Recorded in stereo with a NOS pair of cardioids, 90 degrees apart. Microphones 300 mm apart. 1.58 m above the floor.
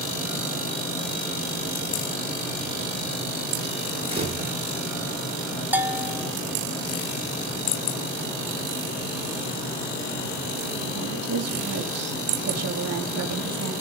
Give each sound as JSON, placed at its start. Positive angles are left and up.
{"t": 4.1, "sound": "a camera shutter", "azimuth_deg": -20, "distance_m": 3.5}
{"t": 5.7, "sound": "a bell", "azimuth_deg": -5, "distance_m": 0.6}
{"t": 10.9, "sound": "a woman speaking", "azimuth_deg": -55, "distance_m": 2.0}